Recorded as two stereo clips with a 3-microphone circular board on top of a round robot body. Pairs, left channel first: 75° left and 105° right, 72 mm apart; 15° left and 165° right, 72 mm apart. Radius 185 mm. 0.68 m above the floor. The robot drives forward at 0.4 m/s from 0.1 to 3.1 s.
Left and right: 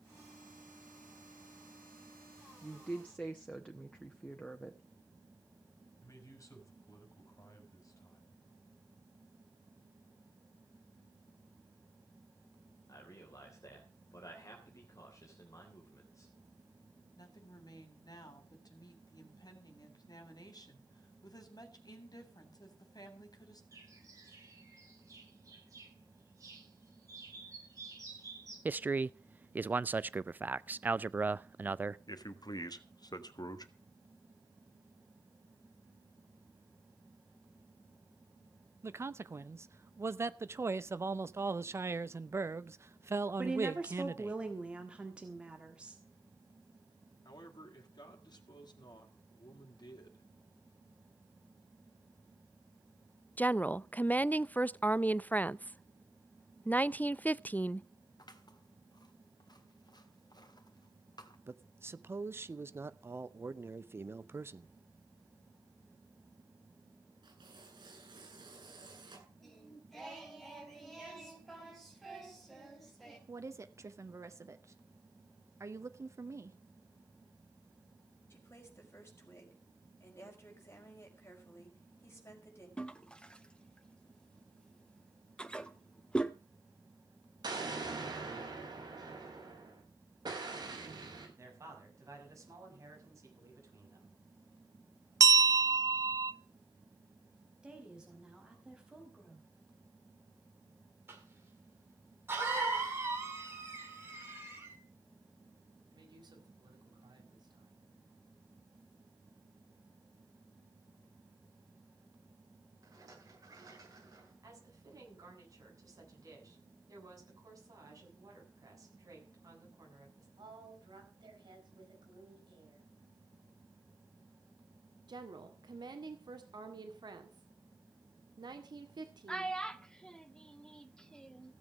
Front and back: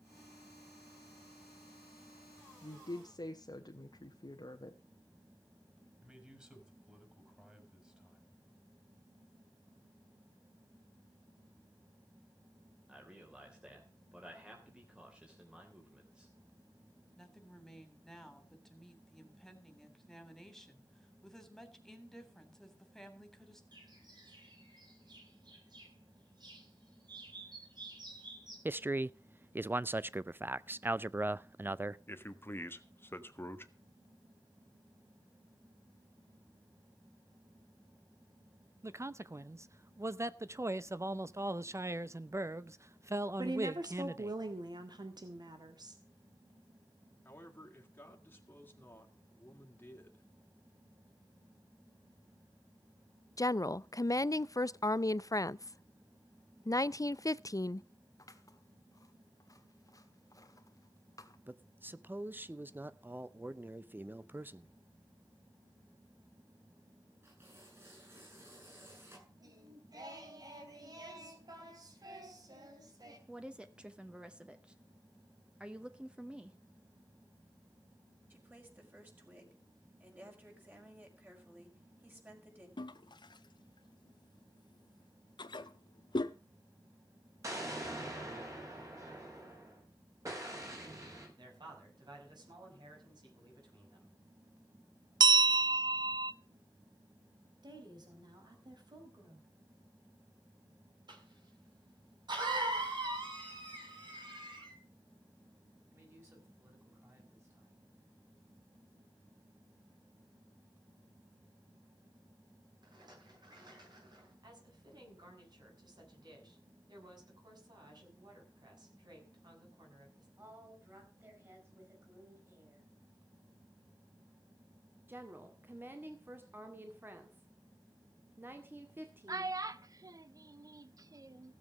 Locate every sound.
2.6 s a woman speaking: straight ahead, 1.4 m
6.0 s a man speaking: 120° left, 5 m
12.9 s a man speaking: 120° left, 3 m
17.2 s a woman speaking: 100° left, 3.5 m
23.7 s a bird: 145° right, 7 m
28.6 s a man speaking: 140° right, 0.6 m
32.1 s a man speaking: 70° left, 1.7 m
38.8 s a man speaking: 135° right, 1.0 m
43.4 s a woman speaking: straight behind, 1.8 m
47.2 s a man speaking: 75° left, 2.5 m
53.4 s a woman speaking: 15° left, 0.6 m
58.2 s scissors: 55° left, 1.7 m
61.5 s a man speaking: 125° right, 1.1 m
67.2 s tearing paper: 110° right, 9 m
69.4 s singing: 165° left, 4 m
73.3 s a woman speaking: 95° right, 1.4 m
78.3 s a woman speaking: 130° left, 5.5 m
82.8 s a toilet flushing: straight ahead, 0.5 m
87.4 s an explosion: 120° right, 5.5 m
91.4 s a man speaking: 150° right, 6.5 m
95.2 s a bell: 145° right, 0.7 m
97.6 s a woman speaking: 175° left, 4.5 m
101.1 s a cough: 165° right, 7.5 m
105.9 s a man speaking: 110° right, 5.5 m
112.8 s a rattle: 140° right, 8.5 m
114.4 s a woman speaking: 145° right, 7 m
120.4 s a woman speaking: 110° right, 7 m
125.1 s a woman speaking: 105° right, 2.0 m
129.3 s a child speaking: 155° left, 0.9 m